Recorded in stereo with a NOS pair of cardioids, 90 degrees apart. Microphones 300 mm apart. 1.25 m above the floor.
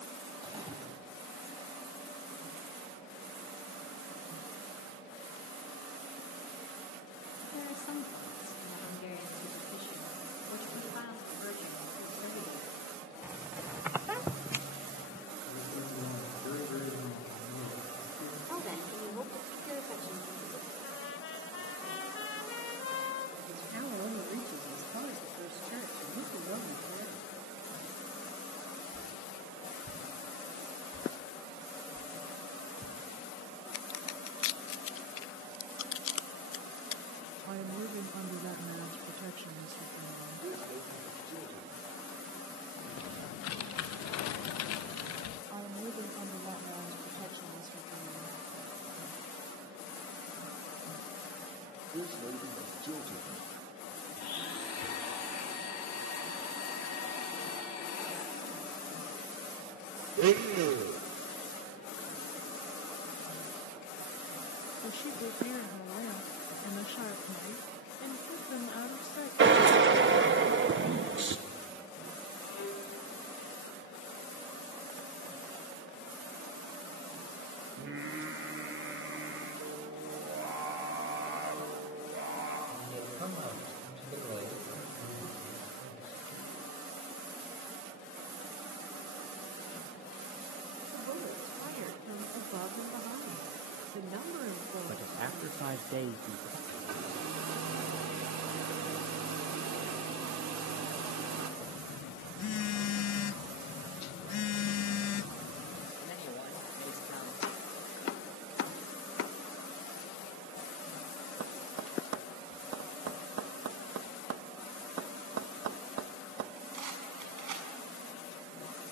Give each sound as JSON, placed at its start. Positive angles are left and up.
{"t": 0.4, "sound": "a splash", "azimuth_deg": -15, "distance_m": 9.5}
{"t": 7.4, "sound": "a woman speaking", "azimuth_deg": 60, "distance_m": 3.0}
{"t": 13.2, "sound": "a squeak", "azimuth_deg": -5, "distance_m": 0.6}
{"t": 15.5, "sound": "a man speaking", "azimuth_deg": 65, "distance_m": 4.0}
{"t": 18.5, "sound": "a woman speaking", "azimuth_deg": -5, "distance_m": 5.0}
{"t": 20.8, "sound": "a trumpet", "azimuth_deg": 45, "distance_m": 3.0}
{"t": 23.4, "sound": "a woman speaking", "azimuth_deg": -35, "distance_m": 3.0}
{"t": 28.9, "sound": "a whoosh", "azimuth_deg": 25, "distance_m": 2.5}
{"t": 33.7, "sound": "a crack", "azimuth_deg": 50, "distance_m": 0.6}
{"t": 37.5, "sound": "a woman speaking", "azimuth_deg": -50, "distance_m": 0.9}
{"t": 40.4, "sound": "a man speaking", "azimuth_deg": -35, "distance_m": 3.0}
{"t": 42.9, "sound": "typing on a keyboard", "azimuth_deg": 60, "distance_m": 0.7}
{"t": 45.5, "sound": "a woman speaking", "azimuth_deg": -15, "distance_m": 2.5}
{"t": 51.9, "sound": "a man speaking", "azimuth_deg": -15, "distance_m": 1.7}
{"t": 54.2, "sound": "a blender", "azimuth_deg": 55, "distance_m": 5.5}
{"t": 60.2, "sound": "a blender", "azimuth_deg": -65, "distance_m": 0.6}
{"t": 64.8, "sound": "a woman speaking", "azimuth_deg": 40, "distance_m": 1.0}
{"t": 69.4, "sound": "a drill", "azimuth_deg": -40, "distance_m": 1.5}
{"t": 72.4, "sound": "a violin", "azimuth_deg": 60, "distance_m": 6.0}
{"t": 77.8, "sound": "singing", "azimuth_deg": -45, "distance_m": 3.5}
{"t": 82.7, "sound": "a man speaking", "azimuth_deg": -20, "distance_m": 7.5}
{"t": 84.7, "sound": "a man speaking", "azimuth_deg": -45, "distance_m": 8.5}
{"t": 90.9, "sound": "a woman speaking", "azimuth_deg": -65, "distance_m": 1.7}
{"t": 94.9, "sound": "a man speaking", "azimuth_deg": -45, "distance_m": 0.7}
{"t": 96.7, "sound": "a hair dryer", "azimuth_deg": -60, "distance_m": 3.0}
{"t": 101.6, "sound": "a phone buzzing", "azimuth_deg": 60, "distance_m": 0.9}
{"t": 106.0, "sound": "a man speaking", "azimuth_deg": 45, "distance_m": 2.0}
{"t": 107.4, "sound": "chopping", "azimuth_deg": 45, "distance_m": 1.4}
{"t": 111.4, "sound": "tapping", "azimuth_deg": -55, "distance_m": 1.0}
{"t": 116.7, "sound": "a rattle", "azimuth_deg": -70, "distance_m": 7.0}